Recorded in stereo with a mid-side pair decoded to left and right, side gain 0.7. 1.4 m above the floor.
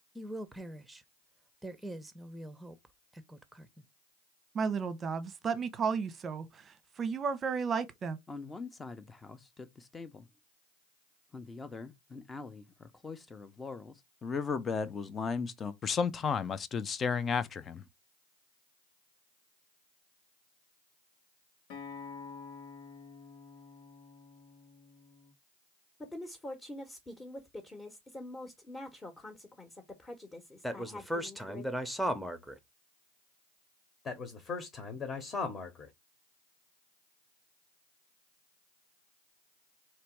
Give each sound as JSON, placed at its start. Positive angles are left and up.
{"t": 0.1, "sound": "a woman speaking", "azimuth_deg": -5, "distance_m": 0.8}
{"t": 4.5, "sound": "a woman speaking", "azimuth_deg": -35, "distance_m": 0.8}
{"t": 8.3, "sound": "a man speaking", "azimuth_deg": 15, "distance_m": 0.8}
{"t": 14.2, "sound": "a man speaking", "azimuth_deg": 25, "distance_m": 0.8}
{"t": 15.8, "sound": "a man speaking", "azimuth_deg": 30, "distance_m": 0.6}
{"t": 21.7, "sound": "a guitar", "azimuth_deg": 70, "distance_m": 1.9}
{"t": 26.0, "sound": "a woman speaking", "azimuth_deg": 15, "distance_m": 1.1}
{"t": 30.6, "sound": "a man speaking", "azimuth_deg": 0, "distance_m": 1.0}
{"t": 34.0, "sound": "a man speaking", "azimuth_deg": 30, "distance_m": 1.3}